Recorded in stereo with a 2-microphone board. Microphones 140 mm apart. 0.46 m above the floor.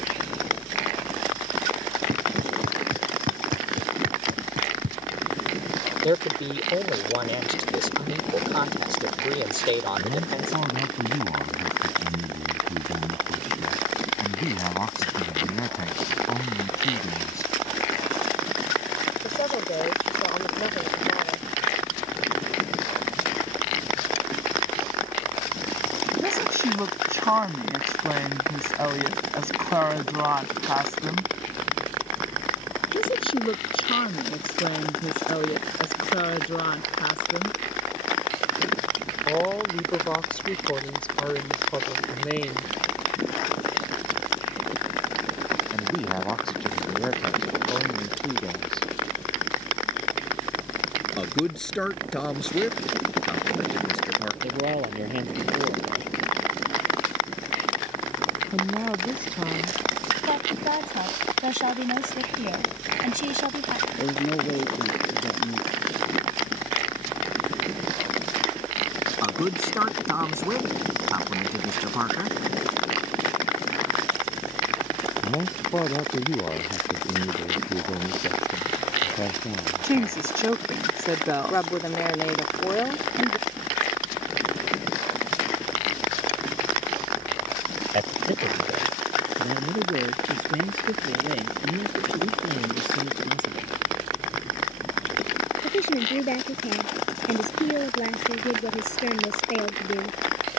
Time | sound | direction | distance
2.1 | hammering | 70° right (ahead or behind) | ?
6.0 | a man speaking | 35° right (ahead or behind) | ?
10.0 | a man speaking | 60° right (ahead or behind) | ?
14.2 | a man speaking | 25° left (ahead or behind) | ?
19.2 | a woman speaking | 50° left (ahead or behind) | ?
26.2 | a woman speaking | 20° right (ahead or behind) | ?
32.9 | a woman speaking | 40° left (ahead or behind) | ?
39.3 | a woman speaking | 10° left (ahead or behind) | ?
45.7 | a man speaking | 5° left (ahead or behind) | ?
51.2 | a man speaking | 5° left (ahead or behind) | ?
54.4 | a man speaking | 75° right (ahead or behind) | ?
58.5 | a woman speaking | 10° right (ahead or behind) | ?
60.3 | a woman speaking | 65° right (ahead or behind) | ?
64.0 | a man speaking | 40° left (ahead or behind) | ?
69.2 | a man speaking | 20° right (ahead or behind) | ?
75.2 | a man speaking | 20° left (ahead or behind) | ?
79.8 | a woman speaking | 20° right (ahead or behind) | ?
81.5 | a woman speaking | 20° left (ahead or behind) | ?
87.9 | a man speaking | 60° right (ahead or behind) | ?
89.4 | a man speaking | 60° right (ahead or behind) | ?
95.6 | a woman speaking | 60° left (ahead or behind) | ?